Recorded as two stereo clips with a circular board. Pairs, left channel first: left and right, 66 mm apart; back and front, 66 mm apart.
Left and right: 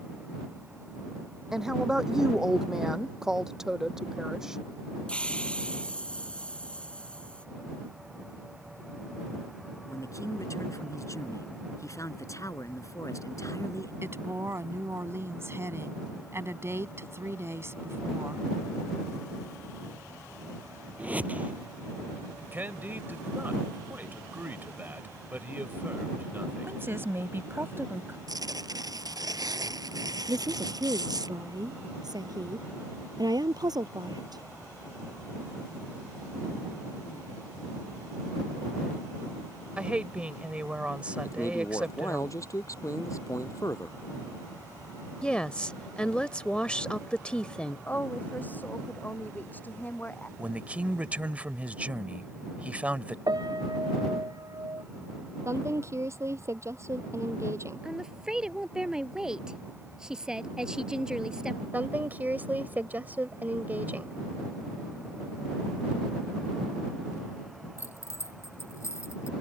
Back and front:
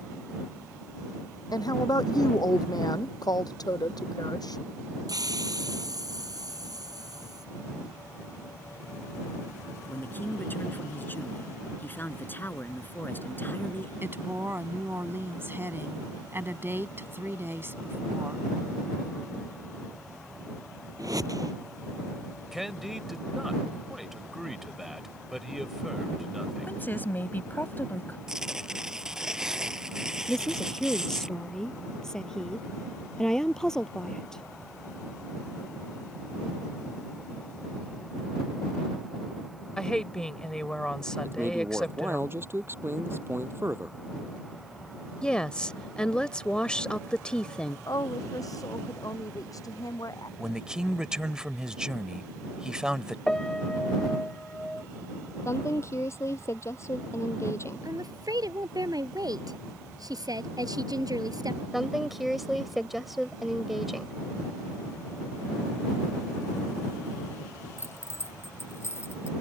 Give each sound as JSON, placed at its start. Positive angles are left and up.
{"t": 1.5, "sound": "a woman speaking", "azimuth_deg": -175}
{"t": 5.1, "sound": "a hiss", "azimuth_deg": 15}
{"t": 9.9, "sound": "a man speaking", "azimuth_deg": 125}
{"t": 14.0, "sound": "a woman speaking", "azimuth_deg": -50}
{"t": 21.0, "sound": "a whoosh", "azimuth_deg": -25}
{"t": 22.5, "sound": "a man speaking", "azimuth_deg": -80}
{"t": 26.6, "sound": "a woman speaking", "azimuth_deg": -130}
{"t": 28.3, "sound": "tearing paper", "azimuth_deg": -80}
{"t": 30.3, "sound": "a woman speaking", "azimuth_deg": -100}
{"t": 39.8, "sound": "a woman speaking", "azimuth_deg": -120}
{"t": 41.2, "sound": "a man speaking", "azimuth_deg": 55}
{"t": 45.2, "sound": "a woman speaking", "azimuth_deg": 135}
{"t": 47.9, "sound": "a woman speaking", "azimuth_deg": 155}
{"t": 50.4, "sound": "a man speaking", "azimuth_deg": -60}
{"t": 53.3, "sound": "a piano", "azimuth_deg": -100}
{"t": 55.5, "sound": "a woman speaking", "azimuth_deg": -135}
{"t": 57.8, "sound": "a woman speaking", "azimuth_deg": -10}
{"t": 61.7, "sound": "a woman speaking", "azimuth_deg": -85}
{"t": 67.8, "sound": "keys jangling", "azimuth_deg": 135}